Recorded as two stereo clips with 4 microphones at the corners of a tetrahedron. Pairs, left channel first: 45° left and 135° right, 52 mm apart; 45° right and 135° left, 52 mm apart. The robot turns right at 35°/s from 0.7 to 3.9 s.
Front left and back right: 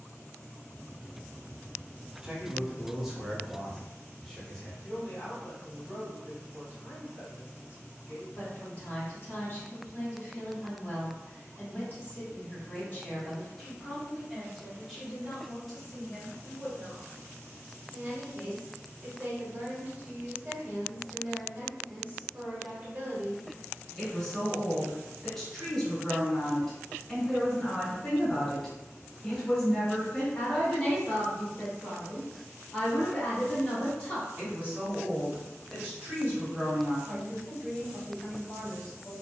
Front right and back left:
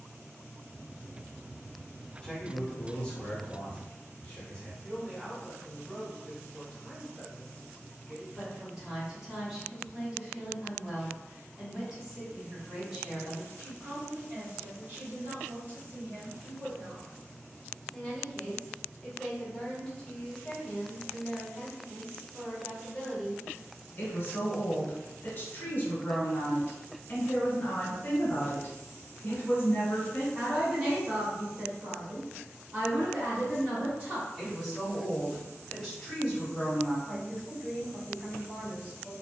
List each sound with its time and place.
2.2 s a man speaking: 90° right, 0.8 m; by 4.7 s 30° right, 0.8 m
4.8 s a woman speaking: 50° left, 1.0 m
8.3 s a woman speaking: 75° left, 1.4 m
13.6 s a woman speaking: 135° left, 1.3 m
17.9 s a woman speaking: 115° right, 0.9 m
24.0 s a woman speaking: 30° right, 1.1 m
30.4 s a woman speaking: 110° left, 1.1 m
34.4 s a woman speaking: 140° right, 1.4 m
37.1 s a woman speaking: 155° left, 1.5 m